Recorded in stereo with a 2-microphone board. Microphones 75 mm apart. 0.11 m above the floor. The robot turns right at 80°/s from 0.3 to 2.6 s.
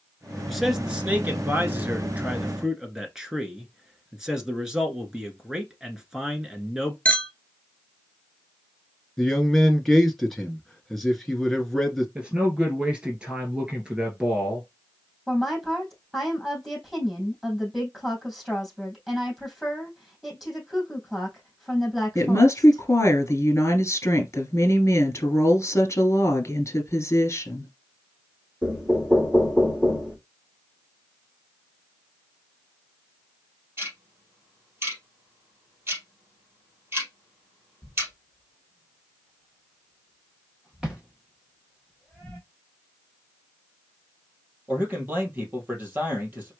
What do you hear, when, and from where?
0.5 s a man speaking: 5° left (ahead or behind), 1.1 m; by 7.0 s 10° right (ahead or behind), 1.1 m
7.0 s a clink: 20° left (ahead or behind), 1.0 m
9.2 s a man speaking: 5° left (ahead or behind), 1.4 m
12.2 s a man speaking: 15° right (ahead or behind), 1.7 m
15.3 s a woman speaking: 5° right (ahead or behind), 3.5 m
22.1 s a woman speaking: 40° left (ahead or behind), 1.9 m
28.6 s knocking: 15° right (ahead or behind), 3.5 m
33.8 s ticking: 35° right (ahead or behind), 3 m
37.8 s a thud: 10° right (ahead or behind), 2 m
44.7 s a man speaking: 25° right (ahead or behind), 2.5 m